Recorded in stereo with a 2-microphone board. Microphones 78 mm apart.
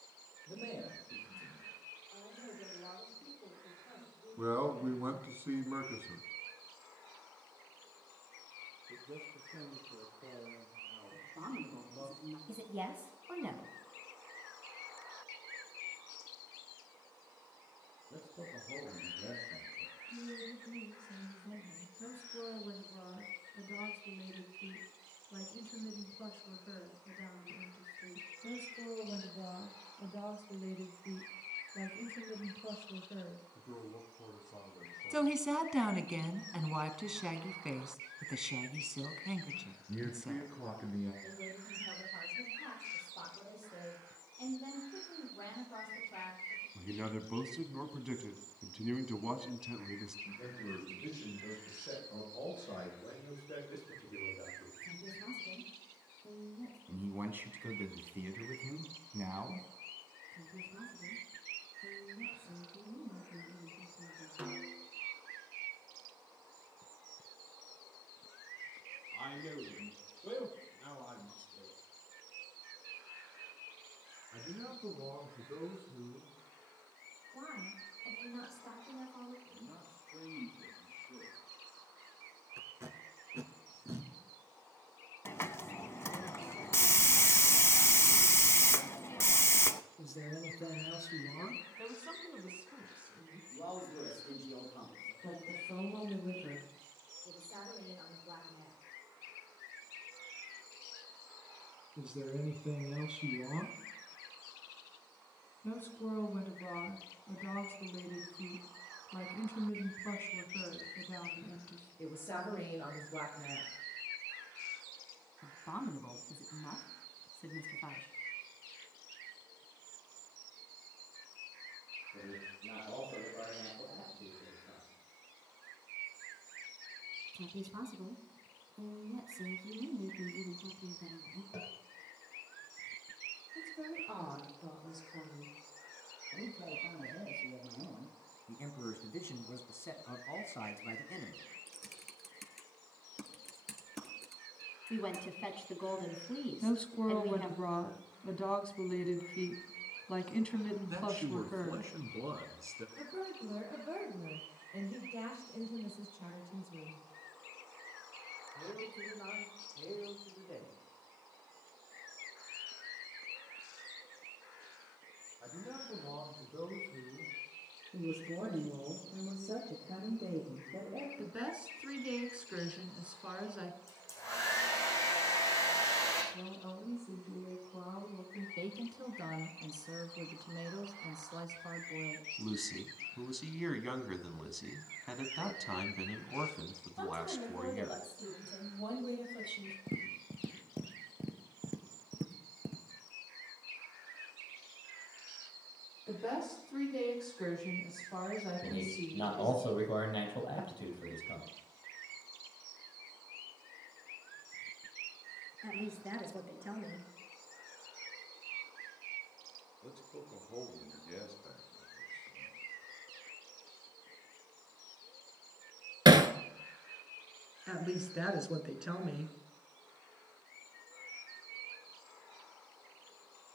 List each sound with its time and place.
0.5 s a man speaking: 35° left (ahead or behind), 6 m; by 1.7 s 30° left (ahead or behind), 5 m
2.1 s a woman speaking: 60° left (ahead or behind), 8.5 m
4.4 s a man speaking: 30° right (ahead or behind), 1.7 m
8.9 s a man speaking: 35° right (ahead or behind), 5.5 m
11.1 s a woman speaking: 45° right (ahead or behind), 6 m
12.5 s a woman speaking: 25° right (ahead or behind), 1.5 m
18.1 s a man speaking: 5° right (ahead or behind), 2.5 m
20.1 s a woman speaking: 10° left (ahead or behind), 9.5 m
22.0 s a woman speaking: 25° left (ahead or behind), 3 m
28.4 s a woman speaking: 30° left (ahead or behind), 3 m
33.5 s a man speaking: 50° left (ahead or behind), 4 m
35.1 s a woman speaking: 5° right (ahead or behind), 1.3 m
39.9 s a man speaking: 10° left (ahead or behind), 2.5 m
41.2 s a woman speaking: 35° left (ahead or behind), 6 m
46.8 s a man speaking: 10° right (ahead or behind), 1.2 m
50.2 s a man speaking: 45° left (ahead or behind), 7.5 m
53.0 s a man speaking: 55° left (ahead or behind), 7.5 m
54.8 s a woman speaking: 45° left (ahead or behind), 3.5 m
56.9 s a man speaking: 25° right (ahead or behind), 1.7 m
60.3 s a woman speaking: 30° right (ahead or behind), 3 m
64.4 s a snare drum: 15° right (ahead or behind), 1.8 m
69.1 s a man speaking: 20° left (ahead or behind), 4 m
74.3 s a man speaking: 40° right (ahead or behind), 2.5 m
77.3 s a woman speaking: 5° left (ahead or behind), 7 m
79.5 s a man speaking: 25° right (ahead or behind), 6 m
82.6 s tape being pulled: 35° right (ahead or behind), 1.7 m
85.2 s a hiss: 35° left (ahead or behind), 0.5 m
90.0 s a man speaking: 45° left (ahead or behind), 1.8 m
91.8 s a woman speaking: 15° right (ahead or behind), 1.6 m
93.5 s a man speaking: 50° left (ahead or behind), 7.5 m
95.2 s a woman speaking: 35° left (ahead or behind), 7 m
97.2 s a woman speaking: 55° right (ahead or behind), 5 m
102.0 s a man speaking: 10° right (ahead or behind), 1.5 m
105.6 s a woman speaking: 25° left (ahead or behind), 1.8 m
112.0 s a woman speaking: 30° left (ahead or behind), 4.5 m
115.4 s a woman speaking: 25° left (ahead or behind), 1.1 m
122.1 s a man speaking: 40° left (ahead or behind), 9.5 m
127.3 s a woman speaking: 50° right (ahead or behind), 2 m
131.5 s tapping: 30° left (ahead or behind), 3 m
133.6 s a woman speaking: centre (ahead or behind), 6 m
136.3 s a man speaking: 60° right (ahead or behind), 4.5 m
138.5 s a man speaking: 35° left (ahead or behind), 1.4 m
141.7 s typing on a keyboard: centre (ahead or behind), 1.4 m
144.9 s a woman speaking: 10° left (ahead or behind), 1.2 m
146.6 s a woman speaking: 15° left (ahead or behind), 1.2 m
150.9 s a man speaking: 45° right (ahead or behind), 2 m
153.0 s a woman speaking: 30° right (ahead or behind), 5.5 m
158.6 s a man speaking: 20° left (ahead or behind), 5 m
165.4 s a man speaking: 10° right (ahead or behind), 5.5 m
167.9 s a woman speaking: 45° right (ahead or behind), 3.5 m
171.2 s a woman speaking: 15° right (ahead or behind), 1.9 m
173.9 s a hair dryer: 35° left (ahead or behind), 3.5 m
176.3 s a woman speaking: 40° left (ahead or behind), 8 m
178.6 s a woman speaking: 55° right (ahead or behind), 2.5 m
182.4 s a man speaking: centre (ahead or behind), 1.1 m
187.0 s a woman speaking: 70° left (ahead or behind), 5 m
189.9 s tapping: 30° right (ahead or behind), 0.9 m
196.1 s a woman speaking: 5° left (ahead or behind), 7 m
198.6 s a man speaking: 75° left (ahead or behind), 4.5 m
205.6 s a woman speaking: 30° right (ahead or behind), 2.5 m
209.8 s a man speaking: 10° left (ahead or behind), 3.5 m
216.1 s hammering: 65° right (ahead or behind), 0.8 m
217.7 s a woman speaking: 10° right (ahead or behind), 1.9 m